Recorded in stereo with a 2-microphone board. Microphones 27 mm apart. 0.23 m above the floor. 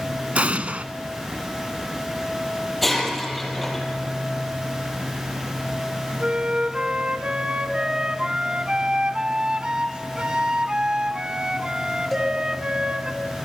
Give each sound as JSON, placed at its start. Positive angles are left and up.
{"t": 0.3, "sound": "an explosion", "side_deg": -55, "distance_m": 0.5}
{"t": 2.8, "sound": "breaking glass", "side_deg": 5, "distance_m": 3.0}
{"t": 6.2, "sound": "a flute", "side_deg": -35, "distance_m": 0.8}
{"t": 12.1, "sound": "a cowbell", "side_deg": 0, "distance_m": 4.0}